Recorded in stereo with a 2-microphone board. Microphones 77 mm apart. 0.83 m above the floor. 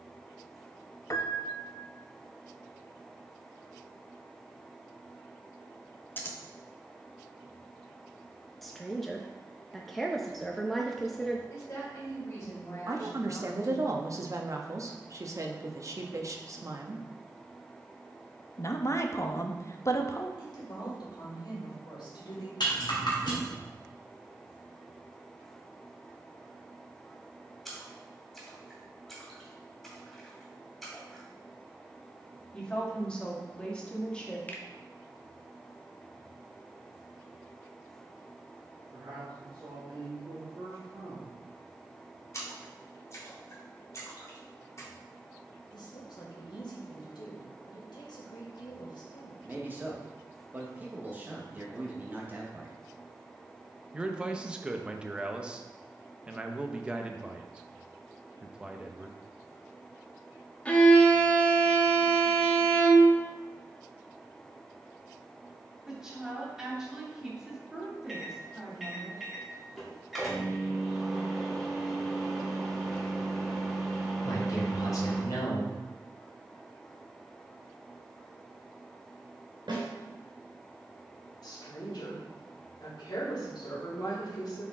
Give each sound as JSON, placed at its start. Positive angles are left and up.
{"t": 1.1, "sound": "a piano", "side_deg": 40, "distance_m": 0.5}
{"t": 6.2, "sound": "scissors", "side_deg": 30, "distance_m": 0.9}
{"t": 8.6, "sound": "a woman speaking", "side_deg": 0, "distance_m": 0.5}
{"t": 11.5, "sound": "a woman speaking", "side_deg": 35, "distance_m": 3.0}
{"t": 12.9, "sound": "a woman speaking", "side_deg": -45, "distance_m": 0.9}
{"t": 18.6, "sound": "a woman speaking", "side_deg": 40, "distance_m": 0.7}
{"t": 20.4, "sound": "a woman speaking", "side_deg": 75, "distance_m": 3.0}
{"t": 22.6, "sound": "a rattle", "side_deg": 85, "distance_m": 2.5}
{"t": 27.6, "sound": "a splash", "side_deg": 0, "distance_m": 2.0}
{"t": 32.5, "sound": "a woman speaking", "side_deg": 15, "distance_m": 1.6}
{"t": 34.5, "sound": "a finger snap", "side_deg": 25, "distance_m": 0.9}
{"t": 38.9, "sound": "a man speaking", "side_deg": -60, "distance_m": 2.0}
{"t": 42.3, "sound": "a splash", "side_deg": 40, "distance_m": 1.9}
{"t": 45.7, "sound": "a woman speaking", "side_deg": 75, "distance_m": 2.5}
{"t": 49.4, "sound": "a man speaking", "side_deg": -25, "distance_m": 1.0}
{"t": 53.9, "sound": "a man speaking", "side_deg": -15, "distance_m": 0.6}
{"t": 60.6, "sound": "a violin", "side_deg": 20, "distance_m": 1.1}
{"t": 65.9, "sound": "a woman speaking", "side_deg": -5, "distance_m": 2.5}
{"t": 68.1, "sound": "a microwave", "side_deg": -5, "distance_m": 1.8}
{"t": 74.2, "sound": "a man speaking", "side_deg": 50, "distance_m": 2.5}
{"t": 79.7, "sound": "a snare drum", "side_deg": -80, "distance_m": 2.5}
{"t": 81.4, "sound": "a woman speaking", "side_deg": 70, "distance_m": 2.5}